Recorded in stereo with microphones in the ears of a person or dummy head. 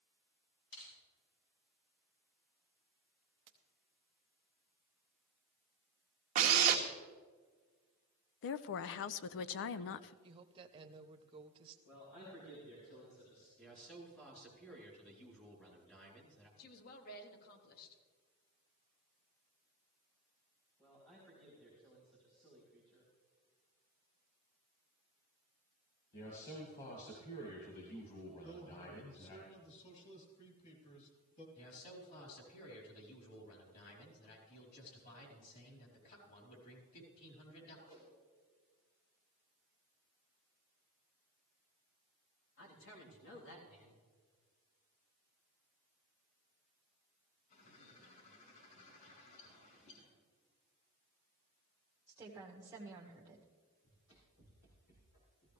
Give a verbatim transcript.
Therefore, a house with which I am not... You hope that Anna would go to... Well, I forgive your coincidence. They are so far superior to the usual run of diamonds that... I... She was well-read and accomplished. Well, I forgive your killing such a silly creature. They are so far superior to the usual run of diamonds that... I... the socialist free papers... But... They are so far superior to the usual run of diamonds that I feel justified in saying that the cut one would bring fifteen hundred dollars. I determined to know that man. Stepan and Semyon heard it.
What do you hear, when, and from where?
0.7 s crushing: 75° left (ahead or behind), 7 m
3.5 s a ringtone: 25° right (ahead or behind), 0.9 m
6.3 s a drill: 45° right (ahead or behind), 1.4 m
8.4 s a woman speaking: 70° left (ahead or behind), 0.5 m
10.2 s a woman speaking: 30° right (ahead or behind), 0.9 m
11.8 s a man speaking: 80° left, 3.5 m
13.6 s a man speaking: 10° left (ahead or behind), 3.5 m
16.6 s a woman speaking: 50° left (ahead or behind), 1.3 m
20.8 s a man speaking: 10° left (ahead or behind), 3.5 m
26.1 s a man speaking: 35° left (ahead or behind), 2 m
28.4 s a man speaking: 40° left (ahead or behind), 3 m
31.6 s a man speaking: 50° left (ahead or behind), 4.5 m
37.9 s a whoosh: 45° left (ahead or behind), 3 m
42.6 s a man speaking: 75° left (ahead or behind), 3.5 m
47.5 s a bird: 50° left (ahead or behind), 5 m
52.1 s a woman speaking: 15° right (ahead or behind), 1.7 m
53.8 s running footsteps: 55° left (ahead or behind), 5 m; by 55.6 s 60° left (ahead or behind), 4.5 m